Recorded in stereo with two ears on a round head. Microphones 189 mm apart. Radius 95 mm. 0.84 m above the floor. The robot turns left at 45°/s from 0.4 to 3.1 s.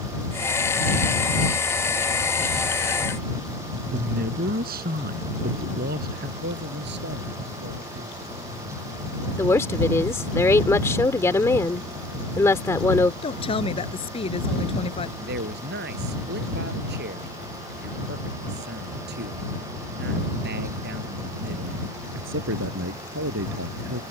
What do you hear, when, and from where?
3.9 s a man speaking: 45° right (ahead or behind)
6.4 s a man speaking: 55° right (ahead or behind)
9.4 s a woman speaking: 15° left (ahead or behind)
13.2 s a woman speaking: 25° left (ahead or behind)
15.2 s a man speaking: 50° right (ahead or behind)
22.1 s a man speaking: 65° right (ahead or behind)